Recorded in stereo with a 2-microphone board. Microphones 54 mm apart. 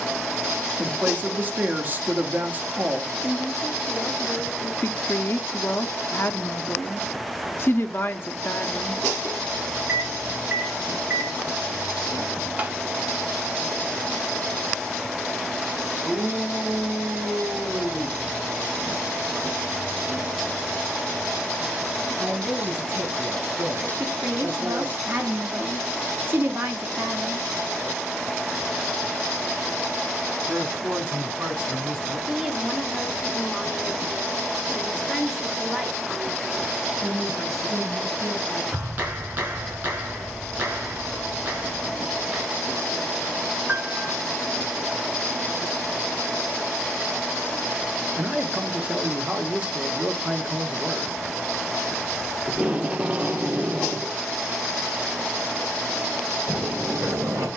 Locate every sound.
0.8 s a woman speaking: 30° right (ahead or behind), 1.2 m
3.2 s a woman speaking: 30° left (ahead or behind), 0.8 m
4.8 s a woman speaking: 40° left (ahead or behind), 0.7 m
9.9 s a microwave: 35° right (ahead or behind), 5.5 m
12.6 s tapping: 25° right (ahead or behind), 1.0 m
16.0 s a shout: 25° right (ahead or behind), 3 m
22.2 s a man speaking: 35° right (ahead or behind), 5 m
24.0 s a woman speaking: 35° right (ahead or behind), 1.7 m
30.5 s a man speaking: 40° right (ahead or behind), 5.5 m
32.3 s a woman speaking: 5° right (ahead or behind), 1.6 m
37.0 s a woman speaking: 55° right (ahead or behind), 7 m
38.7 s a clap: 30° right (ahead or behind), 3.5 m
43.7 s a piano: 25° right (ahead or behind), 2.5 m
48.2 s a man speaking: 20° right (ahead or behind), 1.3 m
52.5 s tape being pulled: 20° right (ahead or behind), 0.9 m
56.5 s a sliding door: 65° right (ahead or behind), 2.5 m